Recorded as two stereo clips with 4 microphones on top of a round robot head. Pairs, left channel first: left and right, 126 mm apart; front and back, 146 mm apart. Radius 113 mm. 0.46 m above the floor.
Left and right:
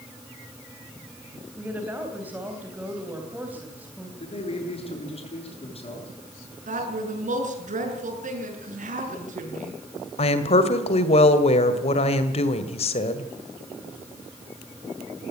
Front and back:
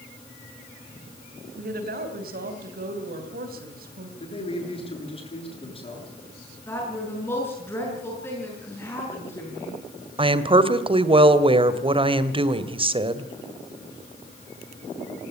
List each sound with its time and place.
1.6 s a woman speaking: 170° right, 3.5 m
4.2 s a man speaking: 50° left, 8 m
6.7 s a woman speaking: 75° right, 6.5 m
10.2 s a woman speaking: 130° left, 2 m